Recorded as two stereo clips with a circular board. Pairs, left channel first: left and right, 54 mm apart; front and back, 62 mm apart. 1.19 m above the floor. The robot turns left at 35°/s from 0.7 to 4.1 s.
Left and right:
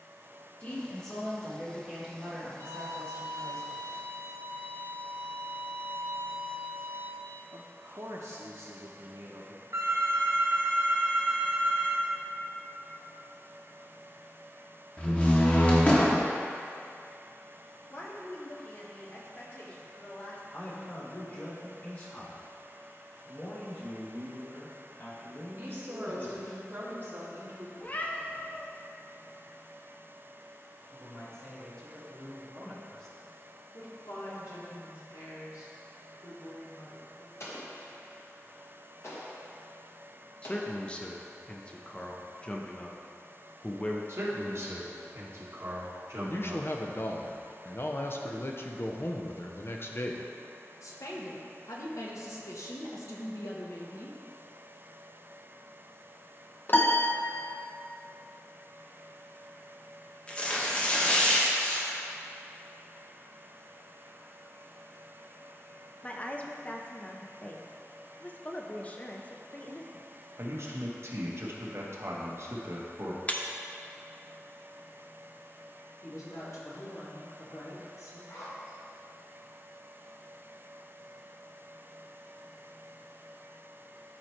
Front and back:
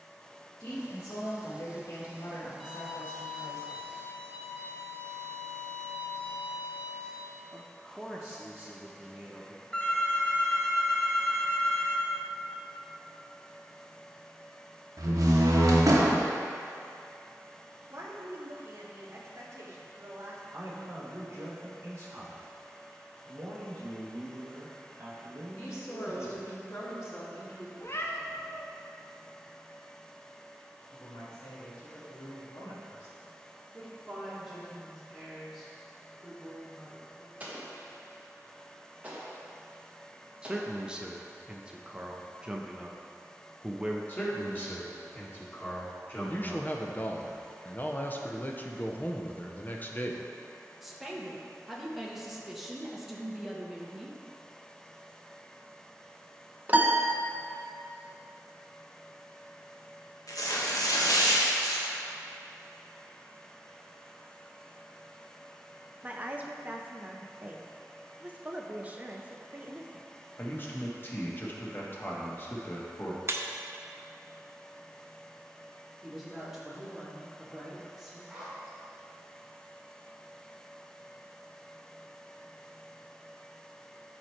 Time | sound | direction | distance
0.6 | a woman speaking | 50° left | 1.7 m
2.6 | a violin | 80° right | 1.0 m
7.5 | a man speaking | 95° right | 0.8 m
9.7 | a phone ringing | 70° right | 2 m
15.0 | a door slam | 155° left | 1.0 m
17.9 | a woman speaking | 140° left | 1.6 m
20.5 | a man speaking | 135° left | 2.5 m
25.6 | a woman speaking | 40° right | 3 m
27.8 | a cat meowing | 35° left | 0.7 m
30.9 | a man speaking | 5° left | 2 m
33.7 | a woman speaking | 95° left | 2.5 m
37.4 | an explosion | 115° left | 1.4 m
40.4 | a man speaking | 125° left | 0.7 m
44.1 | a man speaking | 60° right | 1.9 m
46.3 | a man speaking | 55° left | 0.7 m
50.8 | a woman speaking | 95° left | 1.2 m
56.7 | a piano | 125° left | 0.6 m
60.3 | tearing paper | 20° left | 1.1 m
66.0 | a woman speaking | 130° left | 0.6 m
70.4 | a man speaking | 55° right | 1.3 m
73.3 | breaking glass | 145° left | 0.6 m
76.0 | a woman speaking | 95° left | 2.5 m
78.3 | a zipper | 100° left | 2.0 m